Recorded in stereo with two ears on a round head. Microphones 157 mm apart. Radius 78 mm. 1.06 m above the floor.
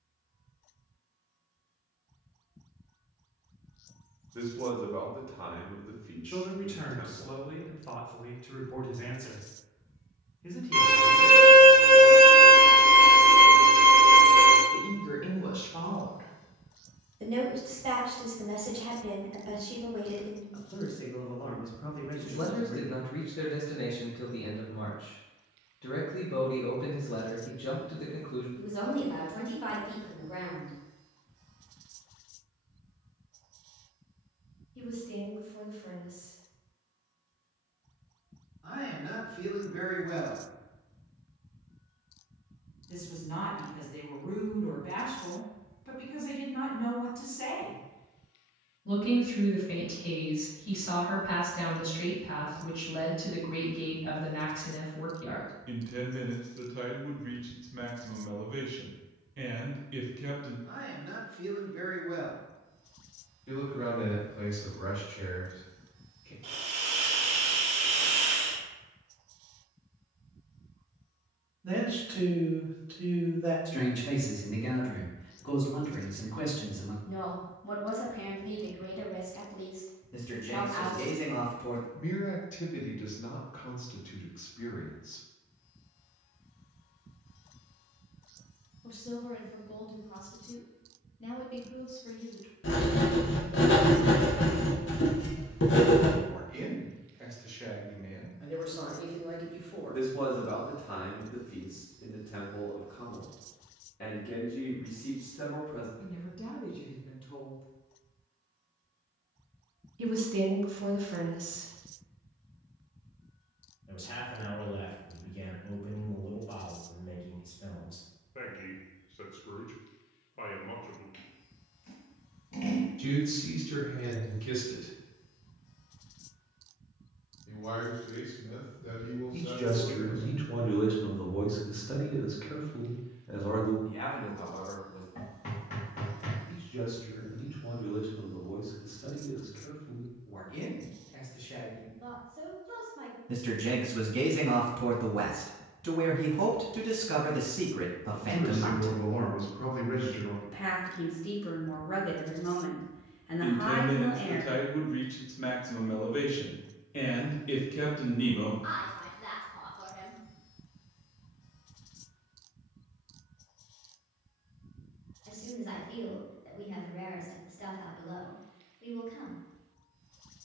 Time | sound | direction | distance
4.3 | a man speaking | 15° right (ahead or behind) | 0.6 m
6.2 | a man speaking | 5° left (ahead or behind) | 0.7 m
10.7 | a violin | 15° right (ahead or behind) | 1.1 m
14.7 | a woman speaking | 15° left (ahead or behind) | 0.6 m
17.2 | a woman speaking | 30° right (ahead or behind) | 0.8 m
20.5 | a man speaking | 20° left (ahead or behind) | 0.6 m
22.2 | a man speaking | 60° left (ahead or behind) | 0.5 m
28.6 | a woman speaking | 30° left (ahead or behind) | 1.2 m
34.8 | a woman speaking | 60° left (ahead or behind) | 1.4 m
38.6 | a man speaking | 5° right (ahead or behind) | 1.2 m
42.9 | a woman speaking | 60° left (ahead or behind) | 1.6 m
48.9 | a woman speaking | 55° left (ahead or behind) | 1.7 m
55.7 | a man speaking | 60° right (ahead or behind) | 0.7 m
60.6 | a man speaking | 55° right (ahead or behind) | 0.7 m
63.5 | a man speaking | 40° left (ahead or behind) | 1.1 m
66.4 | a hiss | 40° right (ahead or behind) | 0.7 m
71.6 | a man speaking | 10° right (ahead or behind) | 1.1 m
73.7 | a man speaking | 45° left (ahead or behind) | 0.9 m
77.0 | a woman speaking | 15° left (ahead or behind) | 0.9 m
80.1 | a man speaking | 15° left (ahead or behind) | 1.0 m
82.0 | a man speaking | 45° left (ahead or behind) | 0.6 m
88.8 | a woman speaking | 35° left (ahead or behind) | 0.8 m
92.6 | writing | 70° left (ahead or behind) | 0.5 m
96.2 | a man speaking | 5° right (ahead or behind) | 0.7 m
98.4 | a man speaking | centre (ahead or behind) | 1.1 m
99.9 | a man speaking | 50° left (ahead or behind) | 0.8 m
106.0 | a woman speaking | 30° left (ahead or behind) | 0.8 m
110.0 | a woman speaking | 75° right (ahead or behind) | 0.6 m
113.9 | a man speaking | 30° left (ahead or behind) | 0.7 m
118.3 | a man speaking | 40° left (ahead or behind) | 0.6 m
121.1 | scissors | 50° left (ahead or behind) | 1.6 m
123.0 | a man speaking | 50° left (ahead or behind) | 1.6 m
127.5 | a man speaking | 70° left (ahead or behind) | 1.0 m
129.3 | a man speaking | 5° left (ahead or behind) | 0.5 m
133.8 | a man speaking | 30° left (ahead or behind) | 0.6 m
135.2 | knocking | 40° left (ahead or behind) | 0.7 m
136.5 | a man speaking | 40° left (ahead or behind) | 0.9 m
140.3 | a man speaking | 25° left (ahead or behind) | 0.6 m
141.9 | a woman speaking | 30° right (ahead or behind) | 0.7 m
143.3 | a man speaking | 65° right (ahead or behind) | 0.7 m
148.1 | a man speaking | 70° left (ahead or behind) | 0.9 m
150.4 | a woman speaking | 35° left (ahead or behind) | 0.6 m
153.4 | a man speaking | 45° left (ahead or behind) | 0.7 m
158.6 | a woman speaking | 45° left (ahead or behind) | 0.7 m
165.2 | a woman speaking | 50° left (ahead or behind) | 1.5 m